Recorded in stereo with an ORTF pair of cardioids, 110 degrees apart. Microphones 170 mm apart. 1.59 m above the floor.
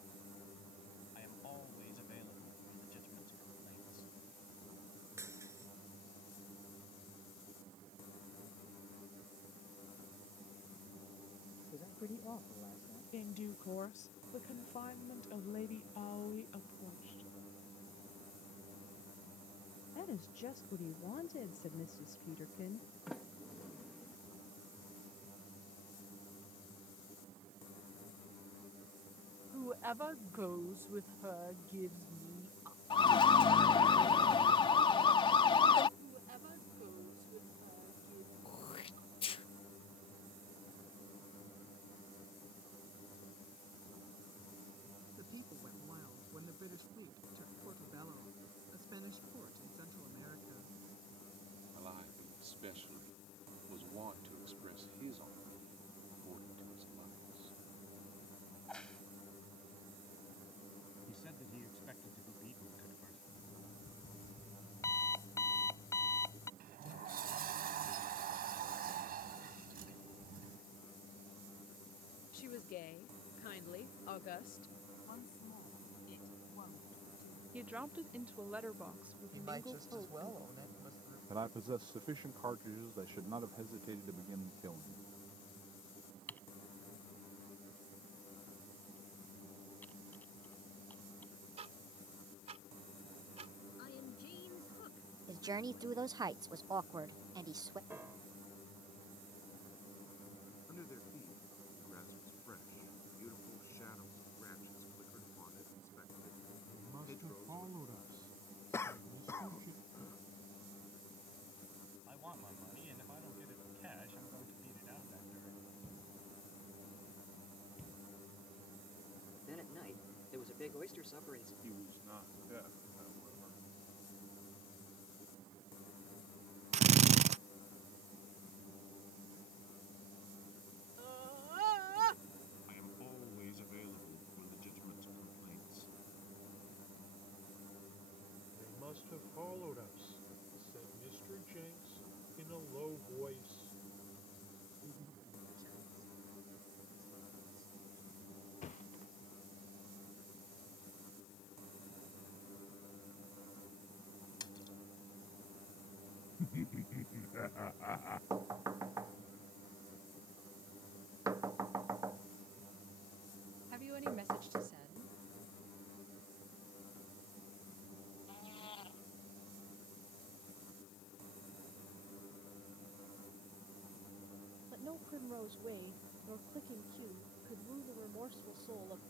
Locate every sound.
1.1 s a man speaking: 55° left
5.2 s breaking glass: 15° right
11.7 s a man speaking: 20° left
13.1 s a woman speaking: 45° left
19.9 s a woman speaking: 45° left
23.1 s a sliding door: straight ahead
29.5 s a woman speaking: 15° right
32.9 s a siren: 30° left
36.0 s a woman speaking: 55° right
38.5 s throat clearing: 35° left
45.2 s a woman speaking: 25° right
51.8 s a man speaking: 35° right
58.5 s a crack: 5° left
61.1 s a man speaking: 5° left
63.3 s an alarm clock: 20° left
66.6 s a sliding door: 60° right
72.3 s a woman speaking: 60° left
75.0 s a woman speaking: 60° left
77.5 s a woman speaking: 10° right
79.3 s a woman speaking: 20° right
81.3 s a man speaking: 25° right
86.3 s typing on a keyboard: 10° left
91.6 s ticking: 40° right
93.8 s a woman speaking: 70° left
95.3 s a woman speaking: 20° right
97.9 s a piano: 15° right
100.7 s a man speaking: 15° left
106.7 s a man speaking: 20° right
108.7 s a cough: 15° left
112.1 s a man speaking: 10° right
115.8 s a thud: 5° right
119.5 s a man speaking: 5° left
121.6 s a man speaking: 15° right
126.7 s a drill: 40° right
131.0 s a scream: 65° right
132.7 s a man speaking: 55° left
138.6 s a man speaking: 5° right
144.8 s a man speaking: 20° right
148.6 s a thud: 45° left
154.4 s a splash: 25° left
156.4 s laughter: 15° left
158.3 s knocking: 20° right
163.7 s a woman speaking: 55° right
168.3 s a cat meowing: 30° left
174.7 s a woman speaking: 25° right